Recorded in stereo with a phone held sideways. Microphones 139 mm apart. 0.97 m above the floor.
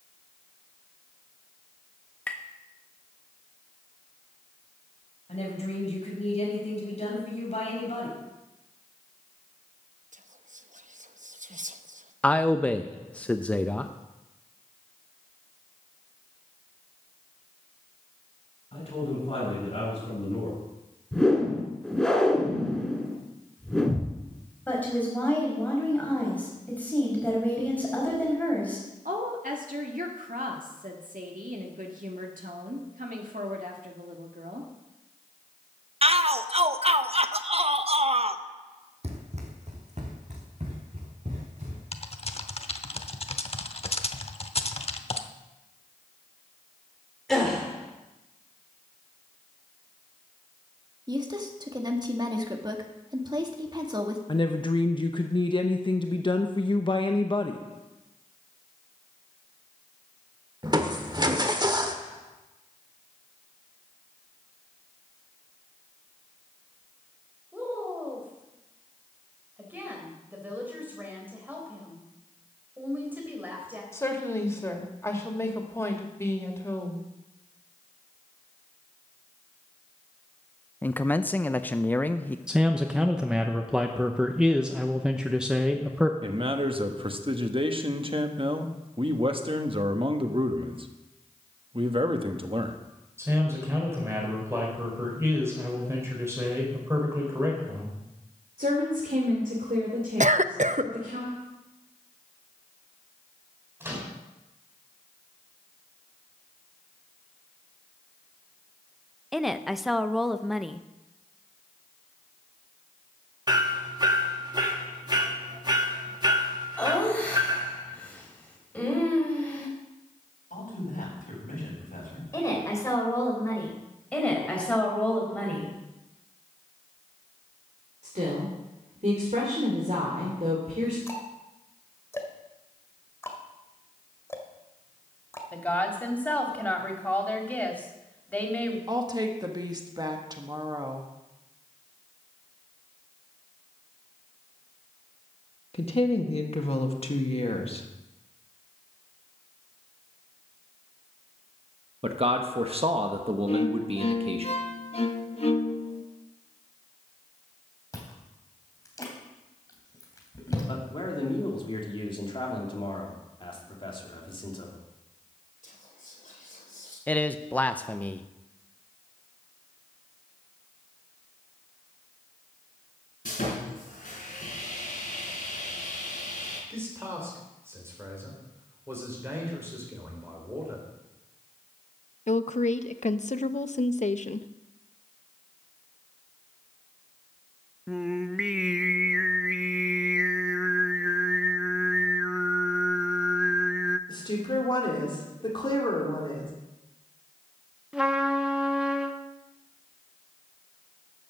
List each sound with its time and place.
2.3 s tapping: 10° left (ahead or behind), 1.3 m
5.3 s a woman speaking: 50° left (ahead or behind), 4.5 m
10.1 s whispering: 65° right (ahead or behind), 0.8 m
12.2 s a man speaking: 10° left (ahead or behind), 0.5 m
18.7 s a man speaking: 45° left (ahead or behind), 8 m
21.1 s a whoosh: 5° left (ahead or behind), 2 m
24.7 s a woman speaking: 10° left (ahead or behind), 5 m
29.1 s a woman speaking: 80° right, 1.7 m
36.0 s a shout: 45° right (ahead or behind), 0.7 m
39.0 s running footsteps: 50° right (ahead or behind), 1.6 m; by 41.8 s 55° right (ahead or behind), 5.5 m
41.9 s typing on a keyboard: 45° left (ahead or behind), 0.8 m
47.3 s a gasp: centre (ahead or behind), 3.5 m
51.1 s a woman speaking: 30° right (ahead or behind), 1.8 m
54.3 s a woman speaking: 35° left (ahead or behind), 0.8 m
60.6 s crushing: 30° right (ahead or behind), 1.2 m
67.5 s a woman speaking: 15° right (ahead or behind), 4 m
73.9 s a woman speaking: 20° left (ahead or behind), 2 m
80.8 s a man speaking: 15° left (ahead or behind), 0.5 m
82.5 s a man speaking: 5° right (ahead or behind), 0.8 m
86.2 s a man speaking: 40° right (ahead or behind), 1.2 m
93.2 s a man speaking: 20° right (ahead or behind), 4.5 m
98.6 s a woman speaking: 85° right, 3 m
100.2 s a cough: 65° right (ahead or behind), 0.7 m
103.8 s a microwave: 15° right (ahead or behind), 5 m
109.3 s a woman speaking: centre (ahead or behind), 0.7 m
113.5 s hammering: 30° right (ahead or behind), 1.6 m
116.8 s laughter: 10° left (ahead or behind), 4 m
120.5 s a man speaking: 80° left, 6.5 m
122.3 s a woman speaking: 20° left (ahead or behind), 3.5 m
124.1 s a woman speaking: 10° left (ahead or behind), 4.5 m
128.0 s a woman speaking: 60° right (ahead or behind), 3 m
131.1 s ticking: 20° left (ahead or behind), 1.8 m
135.5 s a woman speaking: 10° left (ahead or behind), 2 m
138.9 s a woman speaking: 30° right (ahead or behind), 1.7 m
145.7 s a woman speaking: 45° left (ahead or behind), 1.7 m
152.0 s a man speaking: 45° right (ahead or behind), 1.1 m
153.5 s a violin: 45° left (ahead or behind), 0.9 m
157.9 s chewing: 25° left (ahead or behind), 3 m
160.7 s a man speaking: 40° left (ahead or behind), 2.5 m
165.6 s whispering: 70° left (ahead or behind), 3 m
167.1 s a man speaking: 10° left (ahead or behind), 0.6 m
173.2 s sawing: 80° left, 4 m
176.7 s a man speaking: 20° right (ahead or behind), 3.5 m
182.3 s a woman speaking: 60° left (ahead or behind), 0.6 m
187.9 s singing: 5° right (ahead or behind), 0.5 m
194.1 s a woman speaking: 35° left (ahead or behind), 3 m
197.9 s a trumpet: 5° right (ahead or behind), 0.9 m